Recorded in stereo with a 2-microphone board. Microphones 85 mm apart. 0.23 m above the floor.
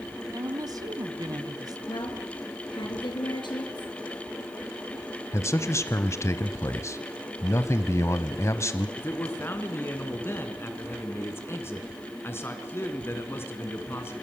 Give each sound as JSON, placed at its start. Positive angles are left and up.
{"t": 0.3, "sound": "a woman speaking", "side_deg": -50, "distance_m": 1.4}
{"t": 1.9, "sound": "a woman speaking", "side_deg": 70, "distance_m": 3.5}
{"t": 5.3, "sound": "a man speaking", "side_deg": 35, "distance_m": 1.2}
{"t": 9.0, "sound": "a man speaking", "side_deg": 30, "distance_m": 3.5}